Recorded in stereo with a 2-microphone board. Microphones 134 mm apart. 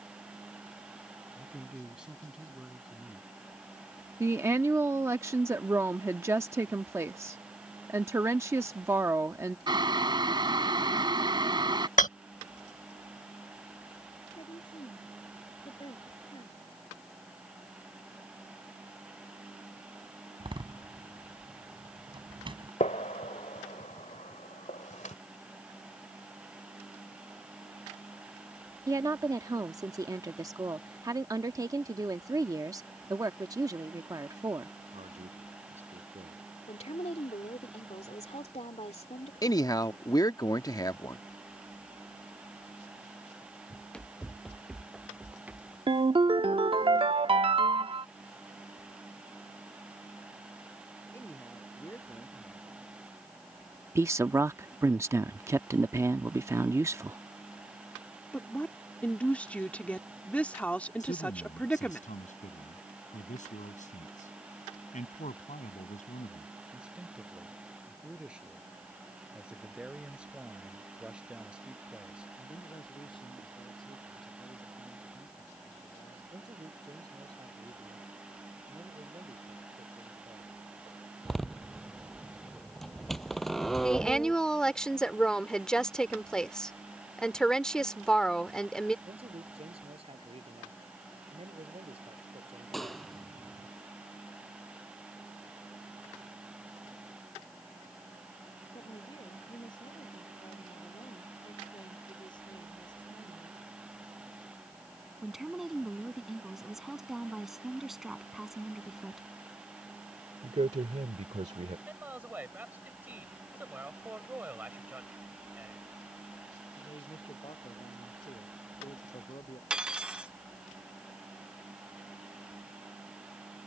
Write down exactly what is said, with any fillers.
The annual elections at Rome had just taken place, and Terentius Varro and He had not been at home since he entered the school, having undertaken to do in three years the work which usually required four. When terminating the row of ankles, it was held down by a slender... Anyhow, we're going to have one. Piece of rock brimstone kept in the pan will be found useful. But what induced you to get this house into Civil such a predicament? Thomas Goodwin, were this world's saints, and poor Pliable was one of them. Instinctively, brutishly, as the Gadarian swine rushed down a steep place, and then the resolution was well taken to carry the plan to Beacon's Street was, once a week James knows how bravely enough, and then it was Wendy's turn to put things about. The annual elections at Rome had just taken place, and Terentius Varro and Emi- Once a week, James knows how brave enough, and then it was Wendy's turn to put James out. But my dear, you must never think starting out alone, exclaimed Figures Hay, most kindly. When terminating below the ankles, it was held down by a slender strap passing under the foot. We go to him because we have... Ten miles away, perhaps fifteen. Somewhere off Port Royal, I should judge. Yes. Suppose Mister Barker ran off too, or the proverbial...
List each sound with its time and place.
1.4 s a man speaking: 5° right (ahead or behind)
4.2 s a woman speaking: 20° right (ahead or behind)
9.7 s boiling: 35° right (ahead or behind)
12.0 s a rattle: 75° left (ahead or behind)
14.3 s a woman speaking: 35° left (ahead or behind)
20.4 s a door slam: 40° right (ahead or behind)
22.8 s a gunshot: 70° left (ahead or behind)
28.9 s a woman speaking: 25° right (ahead or behind)
34.9 s a man speaking: 60° right (ahead or behind)
36.7 s a woman speaking: 55° left (ahead or behind)
39.4 s a man speaking: 30° left (ahead or behind)
43.7 s running footsteps: 10° left (ahead or behind); by 45.8 s 15° right (ahead or behind)
45.9 s a ringtone: 40° right (ahead or behind)
51.1 s a man speaking: 15° left (ahead or behind)
54.0 s a man speaking: 20° right (ahead or behind)
58.3 s a woman speaking: 10° left (ahead or behind)
61.0 s a man speaking: 75° left (ahead or behind)
66.7 s a man speaking: 10° right (ahead or behind)
72.4 s a man speaking: 40° left (ahead or behind)
76.3 s a man speaking: 30° right (ahead or behind)
81.2 s a door slam: centre (ahead or behind)
83.8 s a woman speaking: 5° left (ahead or behind)
89.0 s a man speaking: 50° right (ahead or behind)
92.7 s a clap: centre (ahead or behind)
98.7 s a woman speaking: 35° left (ahead or behind)
105.2 s a woman speaking: centre (ahead or behind)
110.4 s a man speaking: 60° right (ahead or behind)
111.9 s a man speaking: 15° right (ahead or behind)
116.8 s a man speaking: 40° left (ahead or behind)
119.7 s cutlery clinking: 5° right (ahead or behind)